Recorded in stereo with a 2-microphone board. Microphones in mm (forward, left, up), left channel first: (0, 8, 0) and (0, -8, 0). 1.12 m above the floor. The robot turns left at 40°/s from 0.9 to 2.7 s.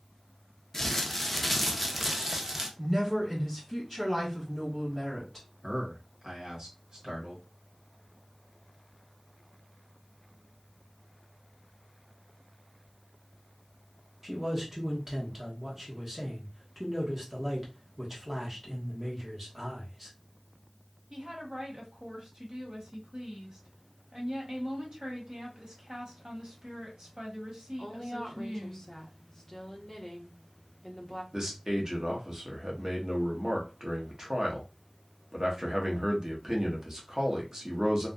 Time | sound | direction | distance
0.7 | crumpling | 30° left | 0.5 m
2.8 | a woman speaking | 20° left (ahead or behind) | 1.4 m
5.6 | a man speaking | 40° right (ahead or behind) | 1.1 m
14.2 | a man speaking | 15° right (ahead or behind) | 1.1 m
21.1 | a woman speaking | 45° right (ahead or behind) | 1.2 m
27.8 | a woman speaking | 30° left (ahead or behind) | 1.0 m
31.3 | a man speaking | 35° right (ahead or behind) | 0.8 m